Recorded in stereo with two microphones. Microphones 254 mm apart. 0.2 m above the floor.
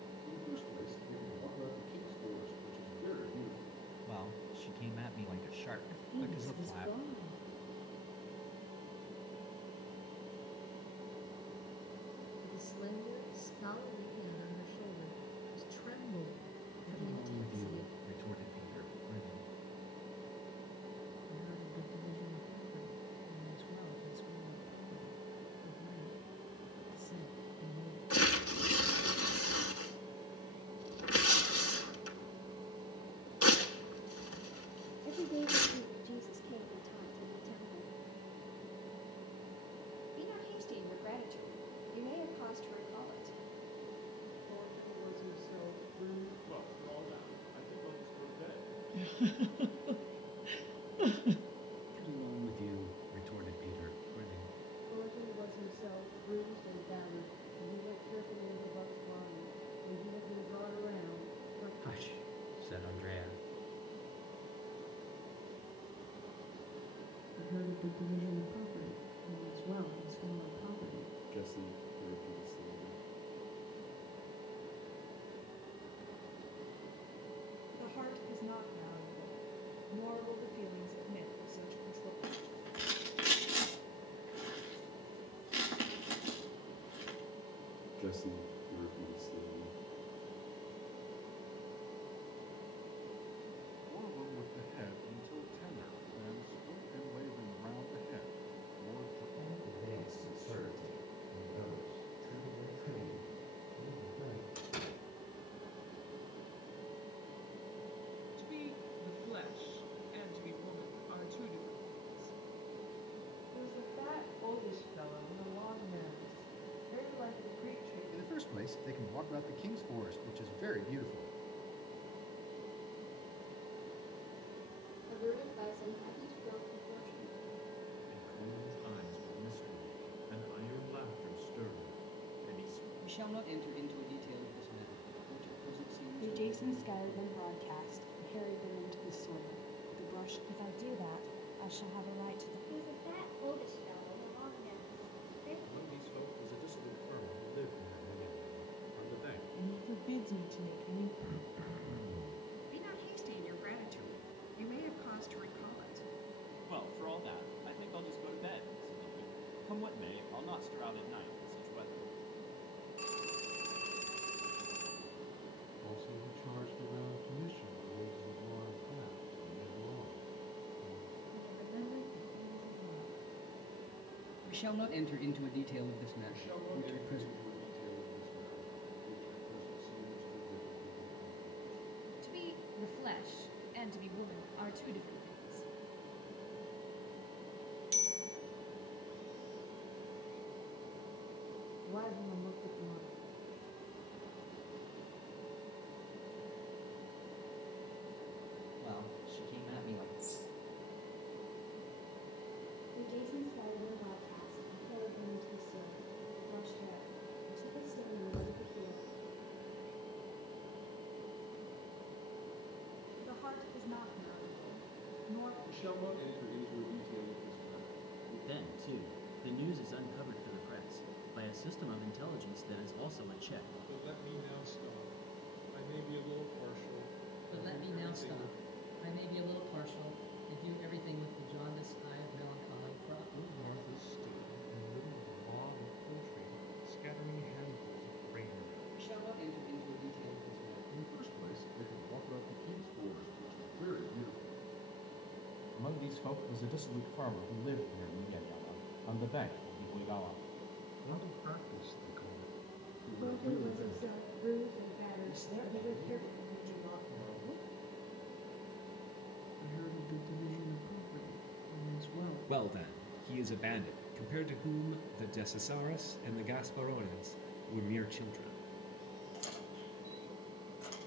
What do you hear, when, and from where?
0.2 s a man speaking: 35° right (ahead or behind), 6 m
4.1 s a man speaking: centre (ahead or behind), 1.1 m
5.9 s a woman speaking: 45° right (ahead or behind), 3.5 m
12.4 s a woman speaking: 15° left (ahead or behind), 2 m
16.9 s a man speaking: 65° right (ahead or behind), 4 m
21.3 s a woman speaking: 45° right (ahead or behind), 2.5 m
28.1 s tearing paper: 65° left (ahead or behind), 1.4 m
35.0 s a woman speaking: 10° right (ahead or behind), 3 m
40.2 s a woman speaking: 65° right (ahead or behind), 6 m
44.5 s a woman speaking: 60° right (ahead or behind), 5 m
46.5 s a man speaking: 55° right (ahead or behind), 6 m
48.9 s a giggle: 30° right (ahead or behind), 0.8 m
51.9 s a man speaking: 50° right (ahead or behind), 2 m
54.9 s a woman speaking: 55° right (ahead or behind), 8 m
61.8 s a man speaking: 60° right (ahead or behind), 3 m
67.4 s a woman speaking: 30° right (ahead or behind), 1.8 m
71.3 s a man speaking: 35° right (ahead or behind), 3 m
77.7 s a woman speaking: 35° right (ahead or behind), 4 m
82.2 s a rattle: 60° right (ahead or behind), 3 m
88.0 s a man speaking: 40° right (ahead or behind), 6 m
93.9 s a man speaking: 5° right (ahead or behind), 1.4 m
99.4 s a man speaking: 35° right (ahead or behind), 8.5 m
104.5 s a door slam: 30° right (ahead or behind), 7 m
108.4 s a woman speaking: 45° right (ahead or behind), 2.5 m
113.5 s a woman speaking: 55° right (ahead or behind), 8.5 m
118.1 s a man speaking: centre (ahead or behind), 1.5 m
125.1 s a woman speaking: 35° right (ahead or behind), 9.5 m
128.1 s a man speaking: 65° right (ahead or behind), 4 m
133.0 s a man speaking: 25° right (ahead or behind), 1.7 m
136.2 s a woman speaking: 15° left (ahead or behind), 1.3 m
140.5 s a woman speaking: 25° right (ahead or behind), 1.0 m
142.7 s a woman speaking: 35° right (ahead or behind), 6 m
145.7 s a man speaking: 50° left (ahead or behind), 1.9 m
149.6 s a woman speaking: 20° left (ahead or behind), 1.0 m
151.2 s throat clearing: 65° right (ahead or behind), 2 m
152.7 s a woman speaking: 50° left (ahead or behind), 2 m
156.7 s a man speaking: 20° right (ahead or behind), 1.8 m
163.0 s a phone ringing: 45° left (ahead or behind), 1.4 m
165.8 s a man speaking: 20° right (ahead or behind), 6 m
171.3 s a woman speaking: 45° right (ahead or behind), 2.5 m
174.5 s a man speaking: 35° left (ahead or behind), 1.1 m
176.3 s a man speaking: 35° right (ahead or behind), 7.5 m
182.2 s a woman speaking: 35° right (ahead or behind), 1.8 m
187.9 s a bicycle bell: 60° right (ahead or behind), 2.5 m
191.8 s a woman speaking: 60° right (ahead or behind), 10 m
198.8 s a man speaking: 40° right (ahead or behind), 6.5 m
200.2 s a bird: 30° right (ahead or behind), 3.5 m
202.9 s a woman speaking: 45° right (ahead or behind), 7.5 m
208.3 s a thud: 10° left (ahead or behind), 1.2 m
213.2 s a woman speaking: 75° right (ahead or behind), 7 m
215.6 s a man speaking: 75° right (ahead or behind), 8 m
218.5 s a man speaking: 60° right (ahead or behind), 1.8 m
223.9 s a man speaking: 55° right (ahead or behind), 3.5 m
227.5 s a man speaking: 55° right (ahead or behind), 4.5 m
233.3 s a man speaking: 40° left (ahead or behind), 1.3 m
238.9 s a man speaking: 30° right (ahead or behind), 5 m
240.9 s a man speaking: 65° right (ahead or behind), 6 m
245.8 s a man speaking: 20° left (ahead or behind), 1.5 m
251.0 s a man speaking: 50° left (ahead or behind), 1.8 m
253.2 s a woman speaking: 45° right (ahead or behind), 2 m
255.2 s a man speaking: 40° right (ahead or behind), 8 m
259.6 s a woman speaking: 35° left (ahead or behind), 1.7 m
262.5 s a man speaking: 40° right (ahead or behind), 1.4 m
269.3 s a camera shutter: 60° right (ahead or behind), 6.5 m